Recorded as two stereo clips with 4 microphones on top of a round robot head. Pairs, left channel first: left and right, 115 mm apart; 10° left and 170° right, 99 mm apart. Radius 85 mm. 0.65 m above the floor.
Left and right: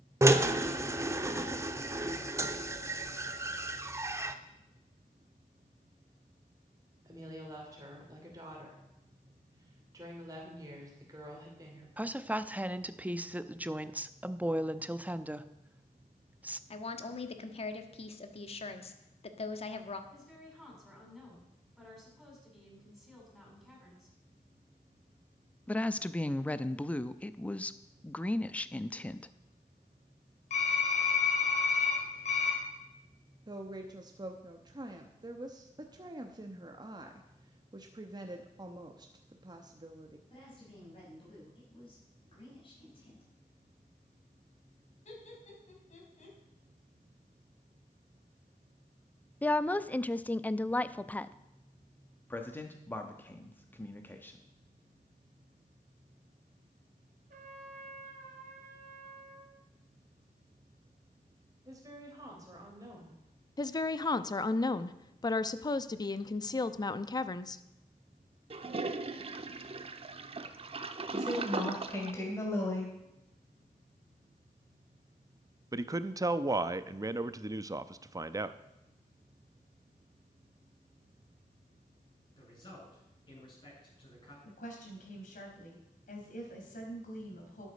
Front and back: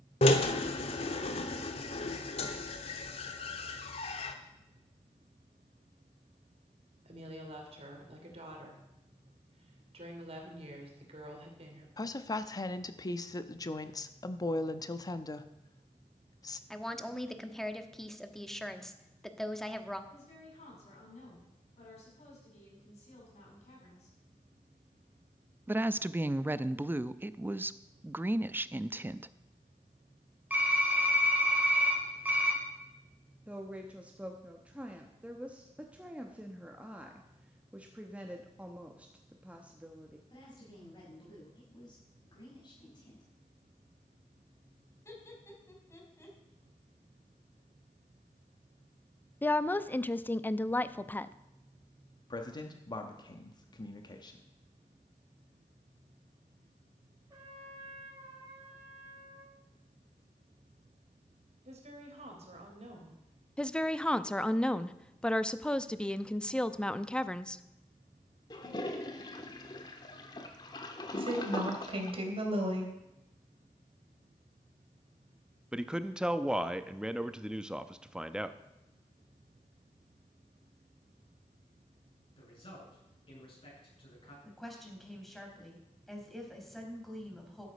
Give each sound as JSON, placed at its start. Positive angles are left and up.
{"t": 0.2, "sound": "a drill", "azimuth_deg": -25, "distance_m": 0.9}
{"t": 7.0, "sound": "a woman speaking", "azimuth_deg": -150, "distance_m": 3.0}
{"t": 12.0, "sound": "a woman speaking", "azimuth_deg": -20, "distance_m": 0.7}
{"t": 16.7, "sound": "a woman speaking", "azimuth_deg": 95, "distance_m": 1.3}
{"t": 20.1, "sound": "a woman speaking", "azimuth_deg": 0, "distance_m": 7.0}
{"t": 25.7, "sound": "a woman speaking", "azimuth_deg": 155, "distance_m": 0.5}
{"t": 30.5, "sound": "typing on a keyboard", "azimuth_deg": 115, "distance_m": 3.5}
{"t": 33.5, "sound": "a woman speaking", "azimuth_deg": -105, "distance_m": 0.9}
{"t": 40.3, "sound": "a woman speaking", "azimuth_deg": 50, "distance_m": 5.5}
{"t": 45.0, "sound": "laughter", "azimuth_deg": 70, "distance_m": 4.5}
{"t": 49.4, "sound": "a woman speaking", "azimuth_deg": 40, "distance_m": 0.5}
{"t": 52.3, "sound": "a man speaking", "azimuth_deg": 25, "distance_m": 1.1}
{"t": 57.3, "sound": "a trumpet", "azimuth_deg": -105, "distance_m": 2.0}
{"t": 61.6, "sound": "a woman speaking", "azimuth_deg": -155, "distance_m": 2.5}
{"t": 63.6, "sound": "a woman speaking", "azimuth_deg": 85, "distance_m": 0.6}
{"t": 68.5, "sound": "a toilet flushing", "azimuth_deg": -50, "distance_m": 0.7}
{"t": 71.1, "sound": "a woman speaking", "azimuth_deg": 165, "distance_m": 3.0}
{"t": 75.7, "sound": "a man speaking", "azimuth_deg": -100, "distance_m": 0.6}
{"t": 82.4, "sound": "a man speaking", "azimuth_deg": 40, "distance_m": 8.5}
{"t": 84.5, "sound": "a woman speaking", "azimuth_deg": 95, "distance_m": 3.5}